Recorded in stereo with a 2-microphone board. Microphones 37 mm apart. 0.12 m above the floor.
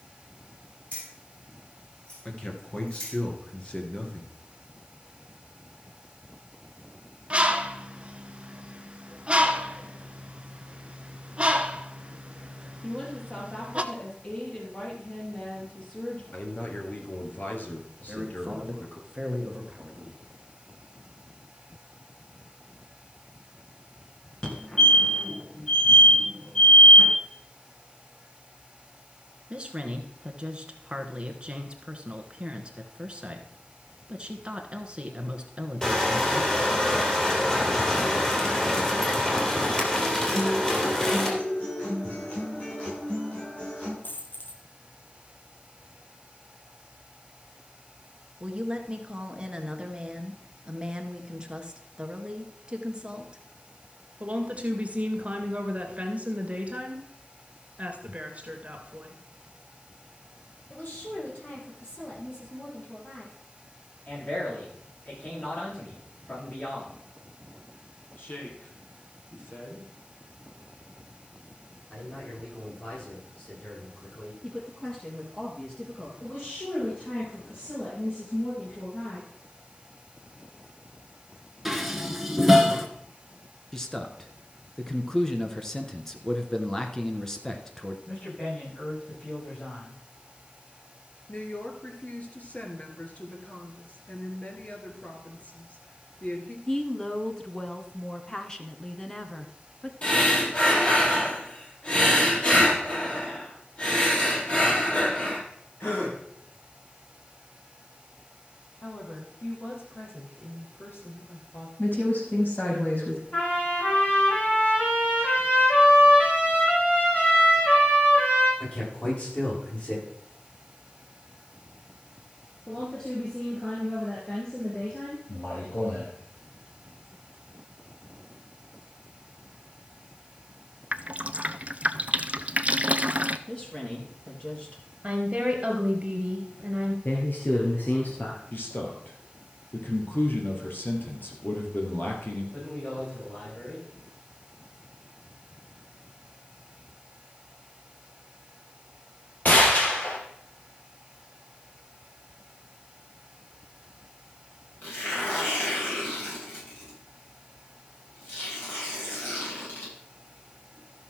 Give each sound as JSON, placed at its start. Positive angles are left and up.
{"t": 0.9, "sound": "keys jangling", "side_deg": 40, "distance_m": 5.5}
{"t": 2.2, "sound": "a man speaking", "side_deg": 30, "distance_m": 2.0}
{"t": 7.3, "sound": "a bird", "side_deg": -30, "distance_m": 0.7}
{"t": 12.8, "sound": "a woman speaking", "side_deg": 35, "distance_m": 3.0}
{"t": 16.3, "sound": "a man speaking", "side_deg": 55, "distance_m": 2.0}
{"t": 18.0, "sound": "a man speaking", "side_deg": -20, "distance_m": 1.6}
{"t": 24.4, "sound": "a fire alarm", "side_deg": 20, "distance_m": 2.5}
{"t": 29.5, "sound": "a woman speaking", "side_deg": -25, "distance_m": 1.1}
{"t": 35.8, "sound": "crushing", "side_deg": 20, "distance_m": 3.0}
{"t": 40.3, "sound": "a guitar", "side_deg": 35, "distance_m": 7.5}
{"t": 44.0, "sound": "a dropped coin", "side_deg": 65, "distance_m": 1.4}
{"t": 48.4, "sound": "a woman speaking", "side_deg": -20, "distance_m": 1.3}
{"t": 54.2, "sound": "a woman speaking", "side_deg": -35, "distance_m": 2.0}
{"t": 60.7, "sound": "a woman speaking", "side_deg": 50, "distance_m": 4.0}
{"t": 64.1, "sound": "a man speaking", "side_deg": 50, "distance_m": 7.5}
{"t": 68.2, "sound": "a woman speaking", "side_deg": 60, "distance_m": 3.5}
{"t": 71.9, "sound": "a man speaking", "side_deg": 45, "distance_m": 7.0}
{"t": 74.4, "sound": "a woman speaking", "side_deg": 25, "distance_m": 2.0}
{"t": 76.2, "sound": "a woman speaking", "side_deg": 55, "distance_m": 5.5}
{"t": 81.7, "sound": "dishes clattering", "side_deg": -5, "distance_m": 1.2}
{"t": 83.7, "sound": "a man speaking", "side_deg": 15, "distance_m": 1.2}
{"t": 88.1, "sound": "a man speaking", "side_deg": 35, "distance_m": 8.0}
{"t": 91.3, "sound": "a woman speaking", "side_deg": 40, "distance_m": 2.0}
{"t": 96.7, "sound": "a woman speaking", "side_deg": 20, "distance_m": 1.1}
{"t": 100.0, "sound": "breathing", "side_deg": 35, "distance_m": 4.0}
{"t": 105.8, "sound": "a gasp", "side_deg": 70, "distance_m": 4.0}
{"t": 108.8, "sound": "a woman speaking", "side_deg": 75, "distance_m": 4.5}
{"t": 111.8, "sound": "a woman speaking", "side_deg": 60, "distance_m": 4.5}
{"t": 113.3, "sound": "a trumpet", "side_deg": 45, "distance_m": 4.0}
{"t": 118.6, "sound": "a man speaking", "side_deg": 45, "distance_m": 6.5}
{"t": 122.7, "sound": "a woman speaking", "side_deg": 20, "distance_m": 4.0}
{"t": 125.3, "sound": "a man speaking", "side_deg": 70, "distance_m": 3.5}
{"t": 130.9, "sound": "dripping", "side_deg": -40, "distance_m": 0.5}
{"t": 133.5, "sound": "a woman speaking", "side_deg": 40, "distance_m": 2.5}
{"t": 135.0, "sound": "a woman speaking", "side_deg": -30, "distance_m": 1.7}
{"t": 137.1, "sound": "a man speaking", "side_deg": 55, "distance_m": 2.0}
{"t": 138.5, "sound": "a man speaking", "side_deg": 60, "distance_m": 2.5}
{"t": 142.5, "sound": "a man speaking", "side_deg": 65, "distance_m": 7.5}
{"t": 149.4, "sound": "a gunshot", "side_deg": 50, "distance_m": 3.0}
{"t": 154.8, "sound": "tearing paper", "side_deg": 60, "distance_m": 7.0}